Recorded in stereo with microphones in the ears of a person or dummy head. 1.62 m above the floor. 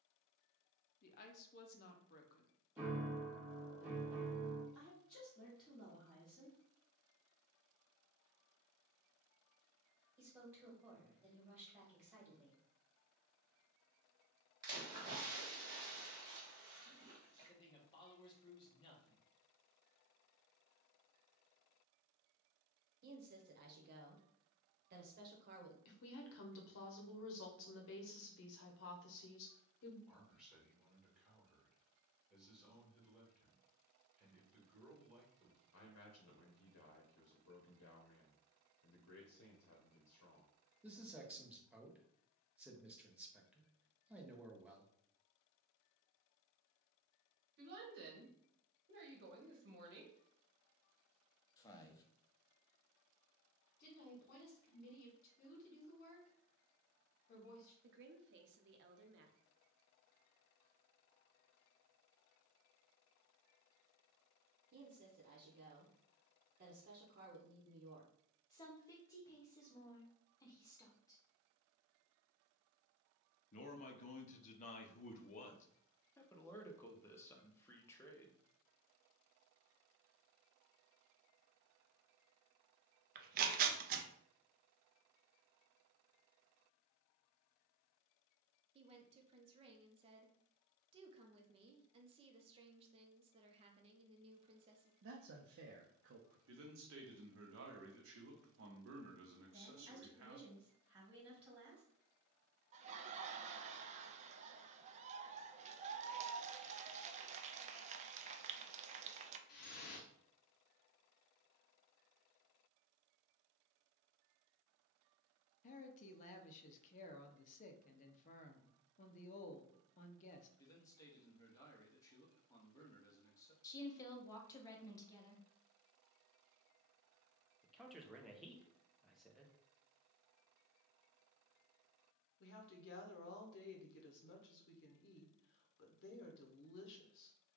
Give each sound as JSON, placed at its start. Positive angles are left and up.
{"t": 1.0, "sound": "a woman speaking", "side_deg": 50, "distance_m": 0.6}
{"t": 2.8, "sound": "a piano", "side_deg": -10, "distance_m": 1.3}
{"t": 4.8, "sound": "a woman speaking", "side_deg": 0, "distance_m": 1.3}
{"t": 10.2, "sound": "a woman speaking", "side_deg": -10, "distance_m": 1.7}
{"t": 14.6, "sound": "a splash", "side_deg": -20, "distance_m": 1.5}
{"t": 17.5, "sound": "a man speaking", "side_deg": 30, "distance_m": 1.1}
{"t": 23.0, "sound": "a woman speaking", "side_deg": -50, "distance_m": 1.0}
{"t": 25.9, "sound": "a woman speaking", "side_deg": 65, "distance_m": 0.8}
{"t": 30.1, "sound": "a man speaking", "side_deg": -5, "distance_m": 1.5}
{"t": 35.7, "sound": "a man speaking", "side_deg": 70, "distance_m": 0.8}
{"t": 40.8, "sound": "a man speaking", "side_deg": -5, "distance_m": 0.8}
{"t": 47.6, "sound": "a woman speaking", "side_deg": -60, "distance_m": 1.1}
{"t": 51.6, "sound": "a man speaking", "side_deg": 20, "distance_m": 0.7}
{"t": 53.8, "sound": "a woman speaking", "side_deg": 50, "distance_m": 1.5}
{"t": 57.8, "sound": "a woman speaking", "side_deg": -60, "distance_m": 0.7}
{"t": 64.7, "sound": "a woman speaking", "side_deg": -45, "distance_m": 1.0}
{"t": 68.5, "sound": "a woman speaking", "side_deg": 15, "distance_m": 0.8}
{"t": 73.5, "sound": "a man speaking", "side_deg": 40, "distance_m": 0.7}
{"t": 76.2, "sound": "a man speaking", "side_deg": 15, "distance_m": 0.6}
{"t": 83.2, "sound": "tearing paper", "side_deg": -45, "distance_m": 0.5}
{"t": 88.8, "sound": "a woman speaking", "side_deg": -30, "distance_m": 0.7}
{"t": 95.0, "sound": "a man speaking", "side_deg": -70, "distance_m": 0.6}
{"t": 96.5, "sound": "a man speaking", "side_deg": -65, "distance_m": 0.9}
{"t": 99.5, "sound": "a woman speaking", "side_deg": -10, "distance_m": 1.8}
{"t": 102.7, "sound": "laughter", "side_deg": -35, "distance_m": 0.6}
{"t": 109.5, "sound": "dripping", "side_deg": 50, "distance_m": 0.5}
{"t": 115.6, "sound": "a man speaking", "side_deg": 45, "distance_m": 0.6}
{"t": 120.6, "sound": "a man speaking", "side_deg": 20, "distance_m": 1.0}
{"t": 123.6, "sound": "a woman speaking", "side_deg": 20, "distance_m": 0.7}
{"t": 127.6, "sound": "a man speaking", "side_deg": 0, "distance_m": 0.7}
{"t": 132.4, "sound": "a woman speaking", "side_deg": 60, "distance_m": 0.7}